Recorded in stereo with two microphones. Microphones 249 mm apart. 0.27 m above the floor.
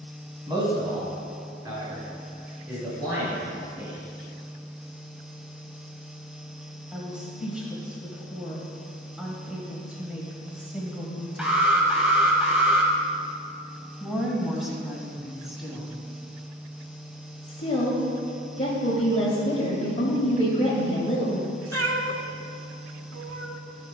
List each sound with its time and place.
0.5 s a man speaking: 20° right (ahead or behind), 1.9 m; by 4.0 s 10° right (ahead or behind), 5.5 m
6.9 s a woman speaking: 5° right (ahead or behind), 1.4 m
11.4 s an alarm: 5° right (ahead or behind), 1.1 m
14.0 s a woman speaking: centre (ahead or behind), 1.4 m
17.5 s a woman speaking: 25° left (ahead or behind), 1.4 m
21.7 s a cat meowing: 80° right, 0.7 m